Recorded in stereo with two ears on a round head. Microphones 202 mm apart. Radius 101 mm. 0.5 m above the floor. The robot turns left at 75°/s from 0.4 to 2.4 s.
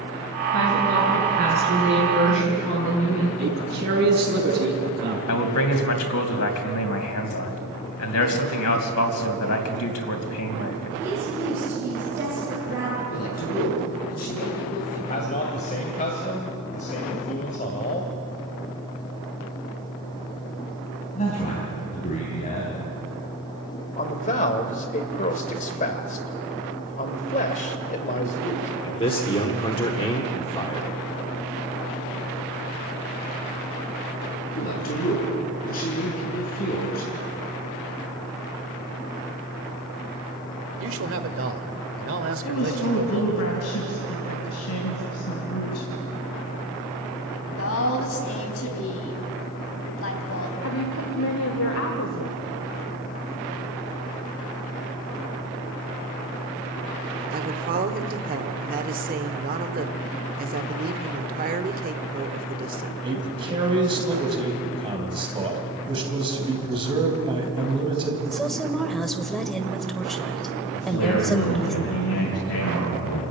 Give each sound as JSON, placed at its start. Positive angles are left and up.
{"t": 0.5, "sound": "a woman speaking", "azimuth_deg": -70, "distance_m": 8.5}
{"t": 3.4, "sound": "a man speaking", "side_deg": -45, "distance_m": 6.0}
{"t": 5.3, "sound": "a man speaking", "side_deg": 75, "distance_m": 3.0}
{"t": 11.0, "sound": "a woman speaking", "side_deg": -10, "distance_m": 6.5}
{"t": 13.1, "sound": "a man speaking", "side_deg": 45, "distance_m": 9.0}
{"t": 15.1, "sound": "a man speaking", "side_deg": 35, "distance_m": 2.0}
{"t": 21.1, "sound": "a man speaking", "side_deg": 35, "distance_m": 3.5}
{"t": 24.0, "sound": "a man speaking", "side_deg": 35, "distance_m": 2.0}
{"t": 28.8, "sound": "a man speaking", "side_deg": 25, "distance_m": 1.5}
{"t": 34.5, "sound": "a man speaking", "side_deg": 40, "distance_m": 6.0}
{"t": 40.8, "sound": "a man speaking", "side_deg": -60, "distance_m": 1.5}
{"t": 42.4, "sound": "a woman speaking", "side_deg": 75, "distance_m": 3.5}
{"t": 47.6, "sound": "a woman speaking", "side_deg": 65, "distance_m": 3.5}
{"t": 50.6, "sound": "a woman speaking", "side_deg": 65, "distance_m": 1.8}
{"t": 57.3, "sound": "a woman speaking", "side_deg": -40, "distance_m": 1.4}
{"t": 63.0, "sound": "a man speaking", "side_deg": -25, "distance_m": 3.5}
{"t": 68.3, "sound": "a woman speaking", "side_deg": 0, "distance_m": 1.9}
{"t": 70.7, "sound": "a man speaking", "side_deg": 75, "distance_m": 6.0}